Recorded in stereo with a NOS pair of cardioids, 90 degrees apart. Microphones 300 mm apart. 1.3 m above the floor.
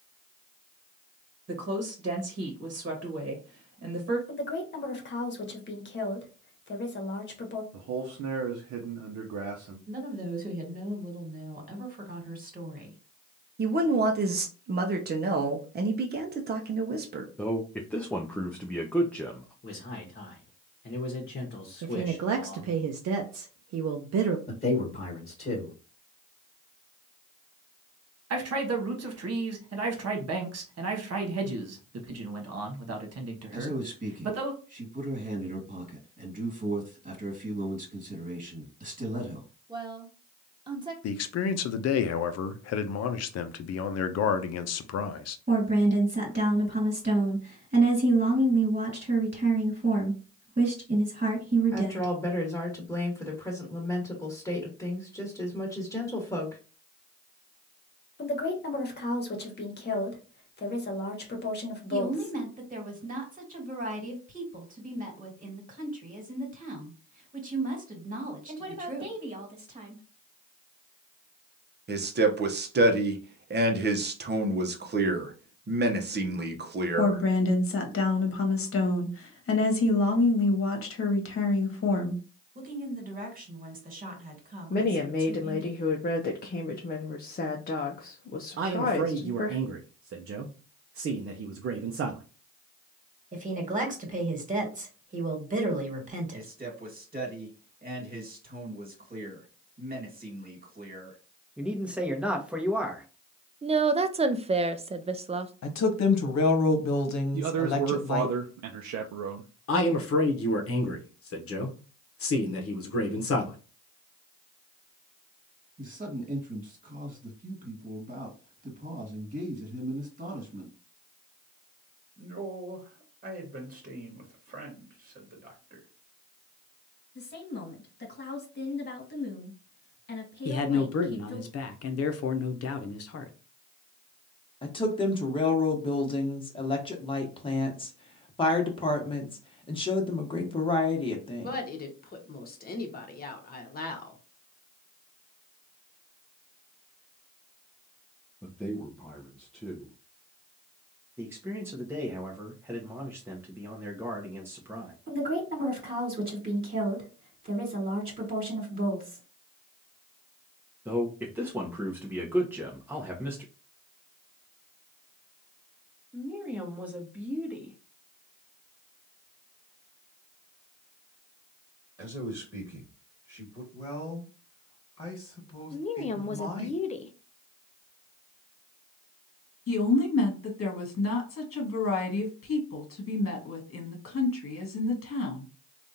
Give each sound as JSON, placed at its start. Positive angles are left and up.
{"t": 1.5, "sound": "a woman speaking", "azimuth_deg": -40, "distance_m": 1.3}
{"t": 4.3, "sound": "a woman speaking", "azimuth_deg": 40, "distance_m": 1.3}
{"t": 7.7, "sound": "a man speaking", "azimuth_deg": -65, "distance_m": 0.7}
{"t": 9.9, "sound": "a woman speaking", "azimuth_deg": -30, "distance_m": 1.7}
{"t": 13.6, "sound": "a woman speaking", "azimuth_deg": -35, "distance_m": 0.6}
{"t": 17.4, "sound": "a man speaking", "azimuth_deg": 5, "distance_m": 0.5}
{"t": 19.6, "sound": "a man speaking", "azimuth_deg": 35, "distance_m": 1.1}
{"t": 21.8, "sound": "a woman speaking", "azimuth_deg": -60, "distance_m": 0.6}
{"t": 24.5, "sound": "a man speaking", "azimuth_deg": 30, "distance_m": 1.5}
{"t": 28.3, "sound": "a man speaking", "azimuth_deg": -55, "distance_m": 1.2}
{"t": 33.5, "sound": "a man speaking", "azimuth_deg": -25, "distance_m": 1.9}
{"t": 39.7, "sound": "a woman speaking", "azimuth_deg": -15, "distance_m": 1.4}
{"t": 41.0, "sound": "a man speaking", "azimuth_deg": 60, "distance_m": 0.6}
{"t": 45.5, "sound": "a woman speaking", "azimuth_deg": -30, "distance_m": 1.9}
{"t": 51.7, "sound": "a woman speaking", "azimuth_deg": 10, "distance_m": 1.4}
{"t": 58.2, "sound": "a woman speaking", "azimuth_deg": 35, "distance_m": 1.3}
{"t": 61.9, "sound": "a woman speaking", "azimuth_deg": -25, "distance_m": 1.8}
{"t": 68.5, "sound": "a woman speaking", "azimuth_deg": -25, "distance_m": 1.8}
{"t": 71.9, "sound": "a man speaking", "azimuth_deg": -35, "distance_m": 0.9}
{"t": 77.0, "sound": "a woman speaking", "azimuth_deg": 50, "distance_m": 1.2}
{"t": 82.5, "sound": "a woman speaking", "azimuth_deg": -30, "distance_m": 1.8}
{"t": 84.7, "sound": "a woman speaking", "azimuth_deg": 30, "distance_m": 0.6}
{"t": 88.6, "sound": "a man speaking", "azimuth_deg": -45, "distance_m": 0.6}
{"t": 93.3, "sound": "a woman speaking", "azimuth_deg": -25, "distance_m": 1.7}
{"t": 96.3, "sound": "a man speaking", "azimuth_deg": -30, "distance_m": 1.7}
{"t": 101.6, "sound": "a man speaking", "azimuth_deg": -5, "distance_m": 1.0}
{"t": 103.6, "sound": "a woman speaking", "azimuth_deg": -20, "distance_m": 0.5}
{"t": 105.6, "sound": "a woman speaking", "azimuth_deg": 65, "distance_m": 1.0}
{"t": 107.3, "sound": "a man speaking", "azimuth_deg": -65, "distance_m": 0.5}
{"t": 109.7, "sound": "a man speaking", "azimuth_deg": 50, "distance_m": 0.9}
{"t": 115.8, "sound": "a man speaking", "azimuth_deg": -25, "distance_m": 1.9}
{"t": 122.2, "sound": "a man speaking", "azimuth_deg": -30, "distance_m": 1.4}
{"t": 127.2, "sound": "a woman speaking", "azimuth_deg": 35, "distance_m": 1.8}
{"t": 130.4, "sound": "a man speaking", "azimuth_deg": 55, "distance_m": 0.8}
{"t": 134.6, "sound": "a woman speaking", "azimuth_deg": 20, "distance_m": 1.3}
{"t": 141.4, "sound": "a woman speaking", "azimuth_deg": 30, "distance_m": 1.1}
{"t": 148.4, "sound": "a man speaking", "azimuth_deg": 0, "distance_m": 0.8}
{"t": 151.2, "sound": "a man speaking", "azimuth_deg": -10, "distance_m": 0.9}
{"t": 155.1, "sound": "a woman speaking", "azimuth_deg": -30, "distance_m": 1.7}
{"t": 160.8, "sound": "a man speaking", "azimuth_deg": -5, "distance_m": 0.9}
{"t": 166.1, "sound": "a woman speaking", "azimuth_deg": -5, "distance_m": 1.2}
{"t": 172.0, "sound": "a man speaking", "azimuth_deg": -15, "distance_m": 1.6}
{"t": 173.7, "sound": "a man speaking", "azimuth_deg": 20, "distance_m": 1.7}
{"t": 175.7, "sound": "a woman speaking", "azimuth_deg": 25, "distance_m": 0.5}
{"t": 179.7, "sound": "a woman speaking", "azimuth_deg": 45, "distance_m": 1.4}